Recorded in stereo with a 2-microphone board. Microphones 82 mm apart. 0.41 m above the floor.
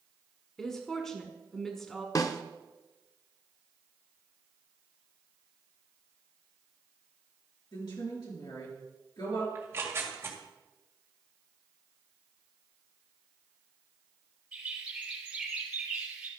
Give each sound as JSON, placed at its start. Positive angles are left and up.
{"t": 0.6, "sound": "a woman speaking", "side_deg": 5, "distance_m": 1.4}
{"t": 2.1, "sound": "a snare drum", "side_deg": 45, "distance_m": 0.6}
{"t": 7.7, "sound": "a woman speaking", "side_deg": 60, "distance_m": 5.5}
{"t": 9.6, "sound": "tearing paper", "side_deg": -30, "distance_m": 2.0}
{"t": 14.5, "sound": "a bird", "side_deg": -10, "distance_m": 3.5}